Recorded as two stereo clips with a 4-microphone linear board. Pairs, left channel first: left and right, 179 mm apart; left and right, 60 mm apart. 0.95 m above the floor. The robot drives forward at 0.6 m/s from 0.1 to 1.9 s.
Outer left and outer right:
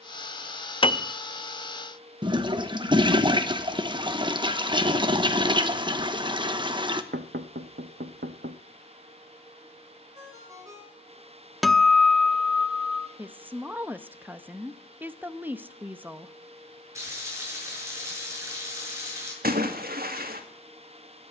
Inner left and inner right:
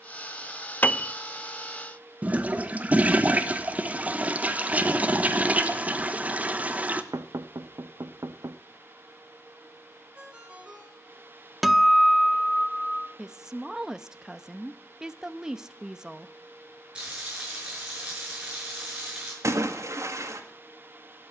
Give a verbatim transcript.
His smallest cousin is the least weasel.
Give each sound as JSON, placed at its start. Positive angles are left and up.
{"t": 0.8, "sound": "a piano", "side_deg": 30, "distance_m": 0.5}
{"t": 2.2, "sound": "a toilet flushing", "side_deg": -25, "distance_m": 1.0}
{"t": 7.1, "sound": "knocking", "side_deg": -65, "distance_m": 0.6}
{"t": 10.2, "sound": "a ringtone", "side_deg": -15, "distance_m": 3.5}
{"t": 11.6, "sound": "a guitar", "side_deg": 0, "distance_m": 0.7}
{"t": 13.2, "sound": "a woman speaking", "side_deg": -10, "distance_m": 0.8}
{"t": 16.9, "sound": "frying", "side_deg": -15, "distance_m": 7.0}
{"t": 19.4, "sound": "a splash", "side_deg": -60, "distance_m": 1.7}